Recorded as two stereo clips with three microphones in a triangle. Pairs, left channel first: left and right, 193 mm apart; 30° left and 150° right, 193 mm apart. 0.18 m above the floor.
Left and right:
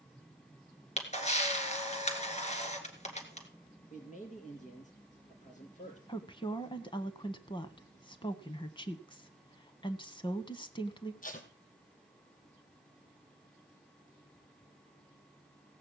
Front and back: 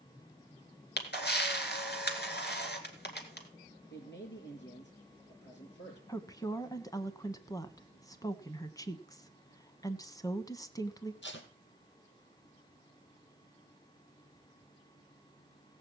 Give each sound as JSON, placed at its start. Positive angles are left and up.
{"t": 1.0, "sound": "a camera shutter", "azimuth_deg": 40, "distance_m": 2.0}
{"t": 3.9, "sound": "a man speaking", "azimuth_deg": 40, "distance_m": 5.0}
{"t": 6.1, "sound": "a woman speaking", "azimuth_deg": 75, "distance_m": 1.0}
{"t": 11.2, "sound": "tape being pulled", "azimuth_deg": 45, "distance_m": 2.0}